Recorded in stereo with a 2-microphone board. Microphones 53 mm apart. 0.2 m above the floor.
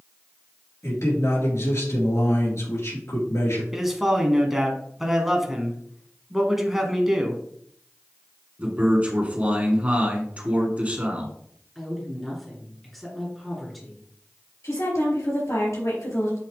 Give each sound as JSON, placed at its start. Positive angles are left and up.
{"t": 0.8, "sound": "a man speaking", "side_deg": 65, "distance_m": 4.0}
{"t": 3.7, "sound": "a man speaking", "side_deg": -5, "distance_m": 1.4}
{"t": 8.6, "sound": "a man speaking", "side_deg": -25, "distance_m": 2.5}
{"t": 11.8, "sound": "a woman speaking", "side_deg": 0, "distance_m": 2.5}
{"t": 14.6, "sound": "a woman speaking", "side_deg": 70, "distance_m": 3.0}